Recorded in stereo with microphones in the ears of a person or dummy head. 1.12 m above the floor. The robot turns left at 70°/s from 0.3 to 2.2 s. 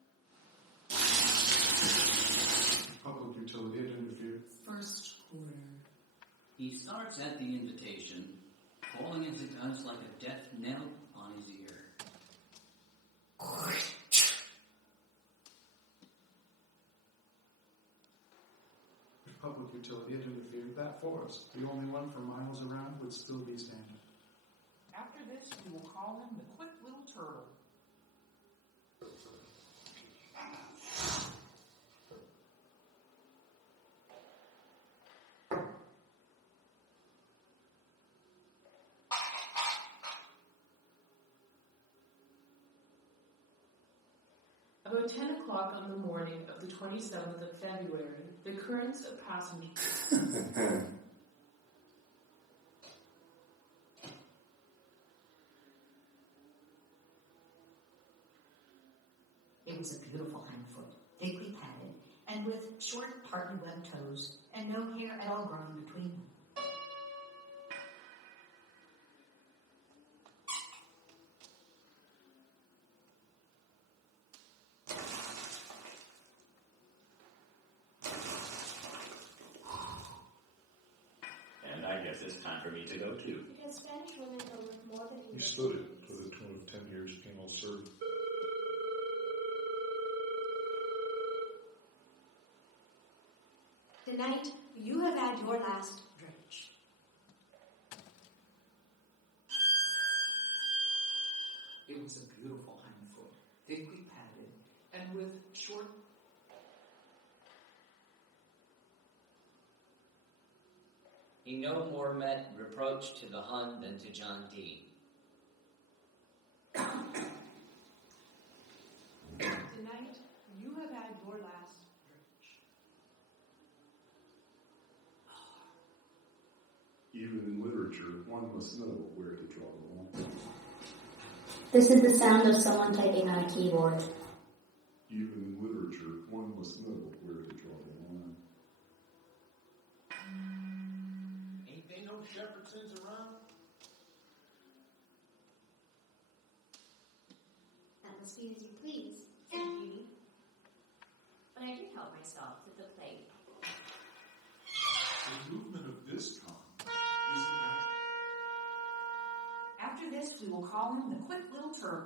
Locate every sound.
0.9 s boiling: 35° right, 0.8 m; by 2.8 s 125° right, 0.8 m
2.9 s a man speaking: 50° right (ahead or behind), 1.0 m
4.5 s a woman speaking: 40° right (ahead or behind), 1.1 m
6.6 s a man speaking: 50° left (ahead or behind), 0.9 m
13.4 s throat clearing: 15° right (ahead or behind), 1.5 m
19.2 s a man speaking: 70° left (ahead or behind), 0.7 m
24.9 s a woman speaking: 20° right (ahead or behind), 0.6 m
29.0 s a hiss: 30° right (ahead or behind), 0.7 m
35.5 s tapping: 30° right (ahead or behind), 0.7 m
39.1 s dishes clattering: 20° left (ahead or behind), 0.9 m
44.9 s a woman speaking: 5° right (ahead or behind), 0.7 m
49.8 s laughter: 50° right (ahead or behind), 0.6 m
52.8 s a microwave: 25° right (ahead or behind), 1.1 m
59.6 s a woman speaking: 20° right (ahead or behind), 1.3 m
66.6 s a piano: 75° right (ahead or behind), 1.1 m
70.5 s a squeak: 20° right (ahead or behind), 1.2 m
74.9 s an explosion: 80° right, 0.6 m
79.6 s breathing: 55° right (ahead or behind), 0.8 m
81.6 s a man speaking: 20° right (ahead or behind), 0.9 m
83.5 s a woman speaking: 30° right (ahead or behind), 1.5 m
85.3 s a man speaking: 10° right (ahead or behind), 0.5 m
88.0 s a ringtone: 50° right (ahead or behind), 0.7 m
94.1 s a woman speaking: 80° left, 0.6 m
99.5 s a violin: 75° right (ahead or behind), 1.1 m
101.9 s a woman speaking: 55° right (ahead or behind), 1.1 m
111.5 s a man speaking: 30° right (ahead or behind), 1.0 m
116.7 s a cough: 55° right (ahead or behind), 0.6 m
119.7 s a woman speaking: 5° left (ahead or behind), 0.5 m
125.3 s whispering: 60° right (ahead or behind), 1.2 m
127.1 s a man speaking: 45° right (ahead or behind), 0.9 m
130.1 s typing on a keyboard: 20° right (ahead or behind), 0.8 m
135.1 s a man speaking: 35° right (ahead or behind), 0.9 m
140.2 s a pop: 25° right (ahead or behind), 0.7 m
141.7 s a man speaking: 55° left (ahead or behind), 0.8 m
148.0 s a woman speaking: 55° left (ahead or behind), 0.5 m
149.5 s a violin: 30° left (ahead or behind), 1.0 m
151.6 s a woman speaking: 65° right (ahead or behind), 0.9 m
153.5 s a squeak: 55° right (ahead or behind), 0.8 m
155.2 s a man speaking: 35° right (ahead or behind), 1.1 m
156.8 s a trumpet: 35° right (ahead or behind), 1.2 m
159.8 s a woman speaking: 50° right (ahead or behind), 1.0 m